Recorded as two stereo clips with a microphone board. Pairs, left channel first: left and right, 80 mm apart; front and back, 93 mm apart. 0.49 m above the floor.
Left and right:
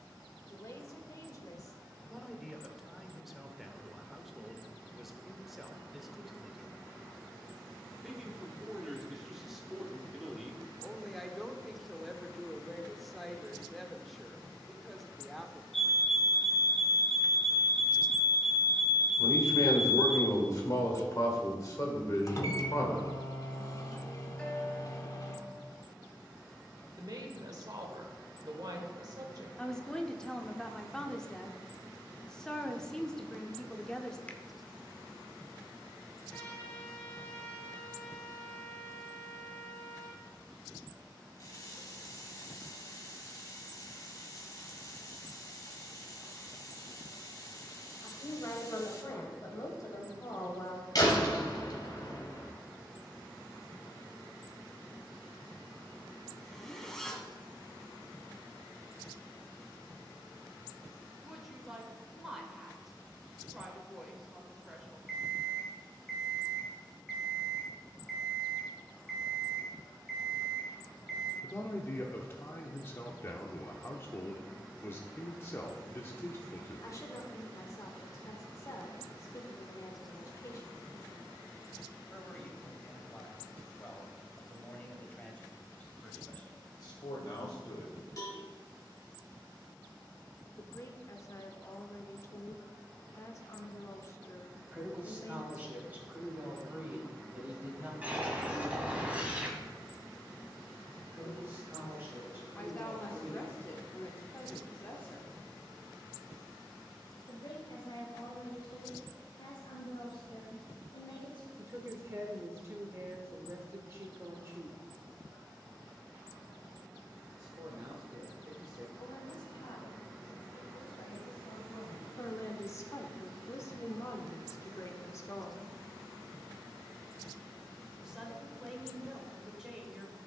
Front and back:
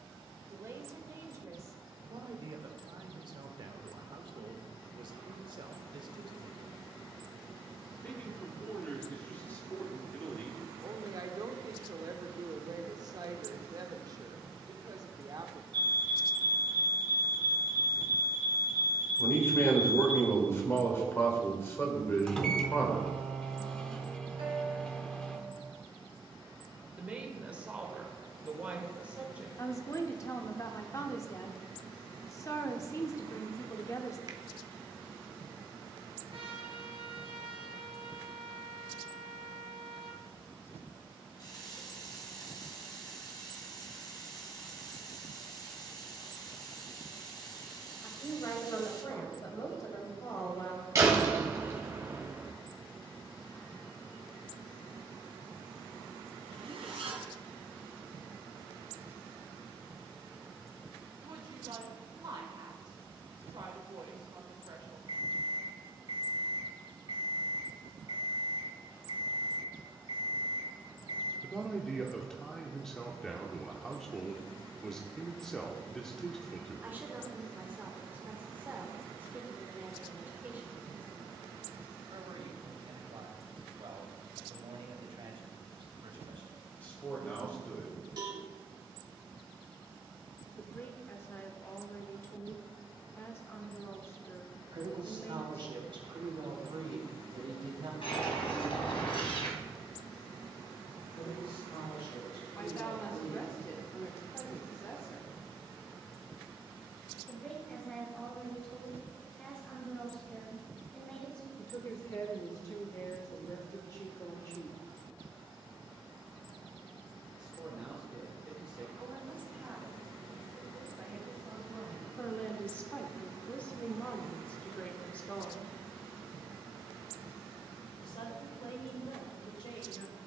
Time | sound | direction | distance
0.5 | a woman speaking | 130° left | 1.3 m
2.0 | a man speaking | 175° right | 1.1 m
8.0 | a man speaking | 10° right | 1.4 m
10.8 | a woman speaking | straight behind | 0.9 m
15.7 | a fire alarm | straight behind | 3 m
19.2 | a man speaking | 60° left | 2 m
22.3 | a microwave | 80° left | 1.0 m
24.4 | a guitar | 165° left | 2 m
27.0 | a woman speaking | 105° right | 1.5 m
29.6 | a woman speaking | 15° left | 0.9 m
34.3 | a finger snap | 160° left | 0.7 m
36.3 | a trumpet | 155° left | 2.5 m
41.4 | a running tap | 45° left | 1.6 m
48.0 | a woman speaking | 50° left | 2.5 m
51.0 | a door slam | 125° left | 2.0 m
56.4 | a zipper | 175° left | 1.4 m
61.2 | a woman speaking | 175° right | 2 m
65.1 | an alarm clock | straight ahead | 4 m
71.4 | a man speaking | 80° left | 0.8 m
76.8 | a woman speaking | 120° left | 1.7 m
82.1 | a man speaking | 160° left | 2 m
86.8 | a man speaking | 65° left | 2 m
88.2 | a cowbell | 140° left | 2 m
90.6 | a woman speaking | 55° left | 0.9 m
94.7 | a woman speaking | 160° right | 3 m
98.0 | a whoosh | 15° right | 2 m
101.1 | a woman speaking | 25° right | 4.5 m
102.5 | a woman speaking | 45° left | 1.1 m
107.3 | a woman speaking | 80° left | 2.5 m
111.6 | a woman speaking | 45° right | 1.0 m
117.4 | a man speaking | 105° right | 1.2 m
119.0 | a woman speaking | 110° left | 2.5 m
122.2 | a woman speaking | 70° left | 1.0 m
128.0 | a woman speaking | 10° right | 1.8 m